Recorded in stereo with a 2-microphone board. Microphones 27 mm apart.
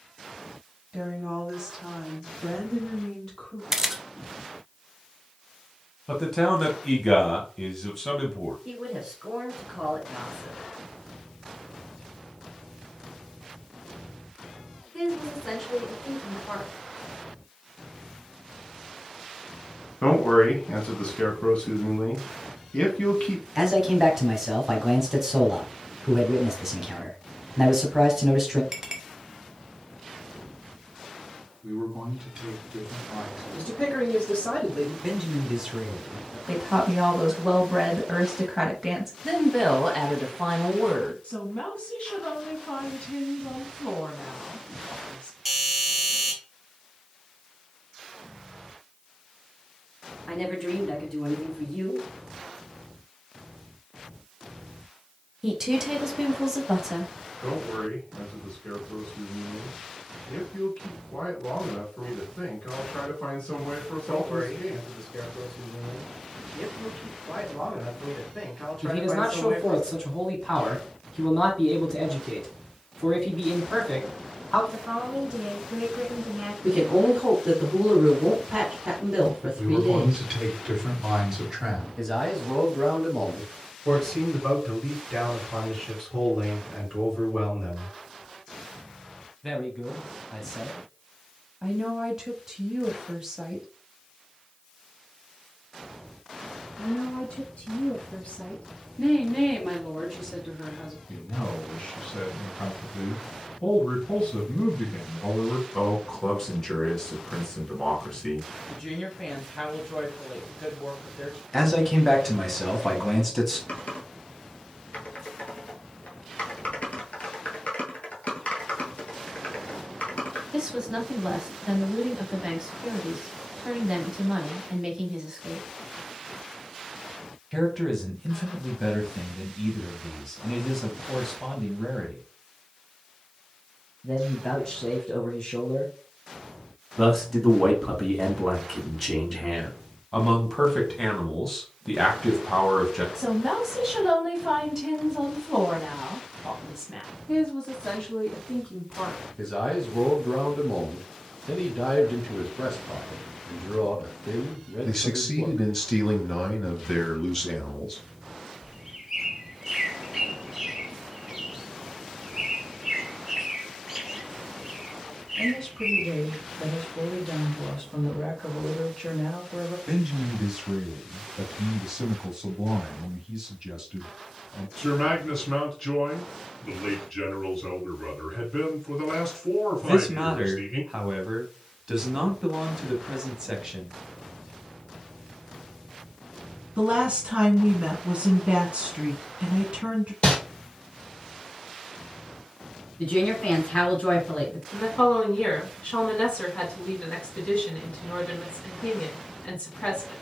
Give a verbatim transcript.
During all this time, Brandon remained cool. But the town of Iga is of some import. He would have scorned to call it gossip. His was essentially a thinking heart. Don't worry, answered the Scarecrow soothingly. If you'll keep... As I came back to myself, I glanced at Sola, who had witnessed this encounter, and I was surprised to notice Trick. We were going to take different lives. Mister Pickering is decidedly Benjamin Disraeli. They taught me all those well-bred aristocratic dances. Then Bill added a final word. So Mousy should only find tins on the floor now. I never dreamed I could do anything for you. Heat two tablespoonfuls of butter. Don't worry, answered the Scarecrow soothingly. If you'll keep quiet long enough for me to think, I'll try to find some way for us all to escape. Answered the Scarecrow soothingly. If you'll keep quiet long enough for me to think, I'll try to find some way. If he does not show forth such a holy power, he will not be able to educate. For if he be imperfect, how the following day, Great Britain began. We can only hope that the Hoolaroo won't patch Captain Bill for three days. We were going to take different lines of tramp. His eyes roved round a moment, for it seemed about to leap down upon his ship's whole length and to overwhelm them. Very good, I said. I know I took to you at first sight. I know I took to you at first sight. Nay, nay, my lord, she said to her husband. You know, she said incomparably. Old Repulsive moved again, Oliver. Oh, clubs injurious to Princeton democracy. The junior fans howl joyfully. Good work with their... As I came back to myself, I glanced at... This was nothing less than the looting of the bank's securities, turning them into money, and making his escape. Character is an infinitely better thing than either of these, and it is of corresponding rarity. Then he vouchsafed over his shoulder. Thus did the white puppy and black kitten change hands. Among perfect animals, the active power of Jack. So Mousy should only find tins on the floor now, thought Miss Mapp. His was essentially a thinking part. His eyes roved round a moment. Then he dived into his breast pocket and drew out a thin, red. They succeeded book. in stealing nine of their loose animals. In this pretty age that has fully done to us from the wreck of a literature now forever. Benjamin Disraeli attained the cynical sublime when he suggested... Um, Sir Magnus Mountjoy, the late general's elder brother, had been for the last four or five this years... This matter, the... however, does not belong to the present section. The last time we met was in Bath Street, and I turned... The junior fans howl joyfully. In the following year, Shalmaneser had to lead an expedition into northern Mesopotamia and suppress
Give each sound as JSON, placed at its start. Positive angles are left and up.
{"t": 0.9, "sound": "a woman speaking", "side_deg": -35, "distance_m": 1.9}
{"t": 3.7, "sound": "a camera shutter", "side_deg": -15, "distance_m": 0.6}
{"t": 6.1, "sound": "a man speaking", "side_deg": 15, "distance_m": 0.9}
{"t": 8.7, "sound": "a woman speaking", "side_deg": -20, "distance_m": 2.5}
{"t": 14.9, "sound": "a woman speaking", "side_deg": 5, "distance_m": 3.0}
{"t": 20.0, "sound": "a man speaking", "side_deg": 45, "distance_m": 1.5}
{"t": 23.6, "sound": "a man speaking", "side_deg": -15, "distance_m": 1.3}
{"t": 28.7, "sound": "a clink", "side_deg": -20, "distance_m": 0.9}
{"t": 31.6, "sound": "a man speaking", "side_deg": -25, "distance_m": 2.0}
{"t": 33.5, "sound": "a man speaking", "side_deg": 60, "distance_m": 2.0}
{"t": 35.0, "sound": "a man speaking", "side_deg": -20, "distance_m": 1.2}
{"t": 36.5, "sound": "a woman speaking", "side_deg": -10, "distance_m": 1.0}
{"t": 39.2, "sound": "a woman speaking", "side_deg": 20, "distance_m": 1.4}
{"t": 41.2, "sound": "a woman speaking", "side_deg": 55, "distance_m": 1.8}
{"t": 45.5, "sound": "a doorbell", "side_deg": -5, "distance_m": 2.5}
{"t": 50.3, "sound": "a woman speaking", "side_deg": 20, "distance_m": 2.0}
{"t": 55.4, "sound": "a woman speaking", "side_deg": -15, "distance_m": 1.1}
{"t": 57.4, "sound": "a man speaking", "side_deg": 45, "distance_m": 2.0}
{"t": 64.1, "sound": "a man speaking", "side_deg": 15, "distance_m": 2.5}
{"t": 68.8, "sound": "a man speaking", "side_deg": 25, "distance_m": 2.5}
{"t": 74.7, "sound": "a woman speaking", "side_deg": -40, "distance_m": 2.5}
{"t": 76.6, "sound": "a woman speaking", "side_deg": -35, "distance_m": 1.6}
{"t": 79.6, "sound": "a man speaking", "side_deg": -20, "distance_m": 2.5}
{"t": 82.0, "sound": "a man speaking", "side_deg": 20, "distance_m": 1.4}
{"t": 83.8, "sound": "a man speaking", "side_deg": 10, "distance_m": 3.0}
{"t": 89.4, "sound": "a man speaking", "side_deg": 15, "distance_m": 1.2}
{"t": 91.6, "sound": "a woman speaking", "side_deg": -20, "distance_m": 1.0}
{"t": 96.8, "sound": "a woman speaking", "side_deg": 55, "distance_m": 1.8}
{"t": 99.0, "sound": "a woman speaking", "side_deg": 0, "distance_m": 1.2}
{"t": 101.1, "sound": "a man speaking", "side_deg": 55, "distance_m": 2.5}
{"t": 105.7, "sound": "a man speaking", "side_deg": 15, "distance_m": 2.5}
{"t": 108.7, "sound": "a woman speaking", "side_deg": 20, "distance_m": 1.6}
{"t": 111.5, "sound": "a man speaking", "side_deg": 10, "distance_m": 1.4}
{"t": 113.7, "sound": "typing on a keyboard", "side_deg": 65, "distance_m": 1.2}
{"t": 120.5, "sound": "a woman speaking", "side_deg": -30, "distance_m": 1.2}
{"t": 127.5, "sound": "a man speaking", "side_deg": 10, "distance_m": 1.1}
{"t": 134.0, "sound": "a man speaking", "side_deg": 30, "distance_m": 1.0}
{"t": 137.0, "sound": "a man speaking", "side_deg": 15, "distance_m": 1.8}
{"t": 140.1, "sound": "a man speaking", "side_deg": 10, "distance_m": 1.3}
{"t": 143.2, "sound": "a woman speaking", "side_deg": -10, "distance_m": 1.0}
{"t": 147.3, "sound": "a woman speaking", "side_deg": 35, "distance_m": 1.8}
{"t": 149.4, "sound": "a man speaking", "side_deg": 20, "distance_m": 1.2}
{"t": 154.8, "sound": "a man speaking", "side_deg": 20, "distance_m": 0.9}
{"t": 158.6, "sound": "a bird", "side_deg": -15, "distance_m": 0.8}
{"t": 165.4, "sound": "a woman speaking", "side_deg": 30, "distance_m": 2.0}
{"t": 169.9, "sound": "a man speaking", "side_deg": -25, "distance_m": 1.1}
{"t": 174.8, "sound": "a man speaking", "side_deg": 10, "distance_m": 2.5}
{"t": 179.8, "sound": "a man speaking", "side_deg": -20, "distance_m": 1.1}
{"t": 186.8, "sound": "a woman speaking", "side_deg": -50, "distance_m": 1.8}
{"t": 190.2, "sound": "crumpling", "side_deg": 50, "distance_m": 1.8}
{"t": 193.0, "sound": "a woman speaking", "side_deg": 60, "distance_m": 2.5}
{"t": 194.7, "sound": "a woman speaking", "side_deg": 60, "distance_m": 2.5}